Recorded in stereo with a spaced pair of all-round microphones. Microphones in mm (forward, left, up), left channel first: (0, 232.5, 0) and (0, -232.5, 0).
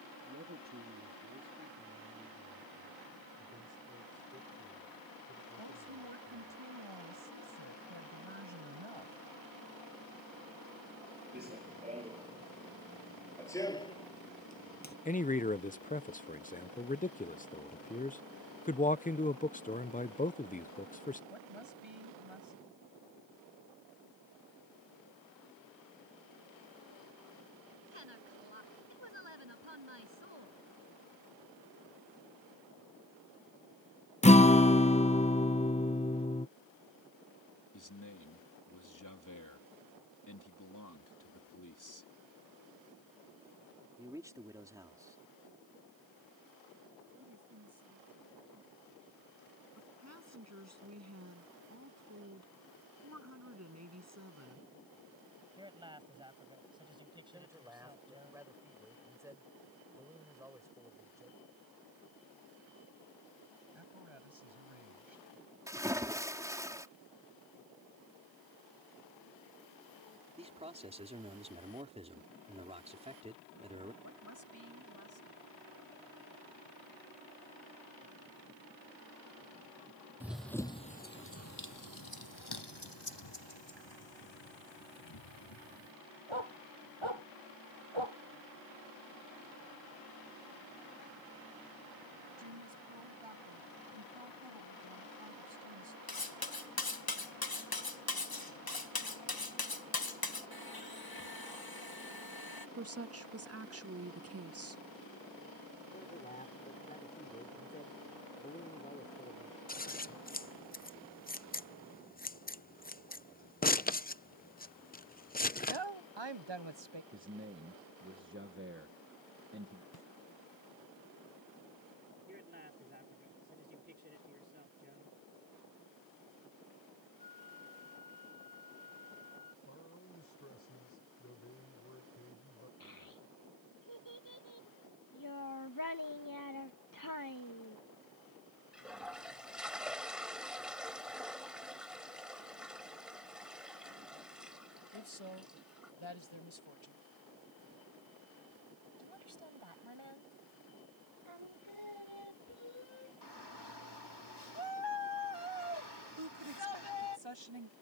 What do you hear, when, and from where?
0.2 s a man speaking: 30° right (ahead or behind); by 6.6 s 15° right (ahead or behind)
5.6 s a woman speaking: 60° right (ahead or behind)
11.3 s running footsteps: 20° right (ahead or behind); by 14.9 s 20° left (ahead or behind)
15.1 s a man speaking: 20° left (ahead or behind)
21.3 s a woman speaking: 85° right
27.9 s a woman speaking: 65° right (ahead or behind)
34.2 s a guitar: 15° left (ahead or behind)
37.7 s a man speaking: 40° left (ahead or behind)
44.0 s a man speaking: 5° right (ahead or behind)
47.2 s a woman speaking: 45° right (ahead or behind)
49.8 s a woman speaking: 35° right (ahead or behind)
55.6 s a man speaking: 10° right (ahead or behind)
57.3 s a man speaking: 5° right (ahead or behind)
63.8 s a man speaking: 85° right
65.7 s a splash: 5° right (ahead or behind)
70.4 s a man speaking: 15° right (ahead or behind)
74.0 s a woman speaking: 40° right (ahead or behind)
80.2 s running footsteps: 5° right (ahead or behind); by 85.9 s 65° left (ahead or behind)
86.3 s a dog barking: 80° right
92.4 s a woman speaking: 80° right
96.1 s cutlery clinking: 50° left (ahead or behind)
100.5 s a blender: 50° left (ahead or behind)
102.8 s a woman speaking: 30° right (ahead or behind)
105.9 s a man speaking: 15° left (ahead or behind)
109.7 s scissors: 20° left (ahead or behind)
115.7 s a woman speaking: 65° right (ahead or behind)
117.1 s a man speaking: 25° right (ahead or behind)
119.9 s a snare drum: 50° left (ahead or behind)
122.3 s a man speaking: 20° right (ahead or behind)
127.2 s a flute: 55° left (ahead or behind)
129.6 s a man speaking: 30° left (ahead or behind)
132.8 s a child speaking: 45° left (ahead or behind)
138.7 s a toilet flushing: centre (ahead or behind)
144.9 s a man speaking: 75° left (ahead or behind)
149.0 s a woman speaking: 60° right (ahead or behind)
151.2 s singing: 75° right (ahead or behind)
153.2 s a shout: 55° left (ahead or behind)
156.2 s a woman speaking: 65° right (ahead or behind)